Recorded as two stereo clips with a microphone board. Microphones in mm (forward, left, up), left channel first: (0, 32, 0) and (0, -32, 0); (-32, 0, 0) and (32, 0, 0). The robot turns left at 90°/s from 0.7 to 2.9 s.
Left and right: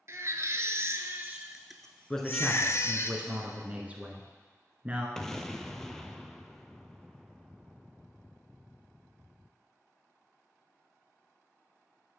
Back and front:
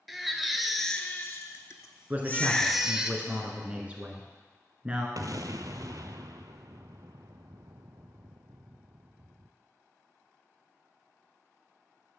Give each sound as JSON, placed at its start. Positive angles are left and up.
{"t": 0.1, "sound": "a baby crying", "azimuth_deg": -90, "distance_m": 0.6}
{"t": 2.1, "sound": "a man speaking", "azimuth_deg": 25, "distance_m": 1.3}
{"t": 5.2, "sound": "an explosion", "azimuth_deg": 5, "distance_m": 0.5}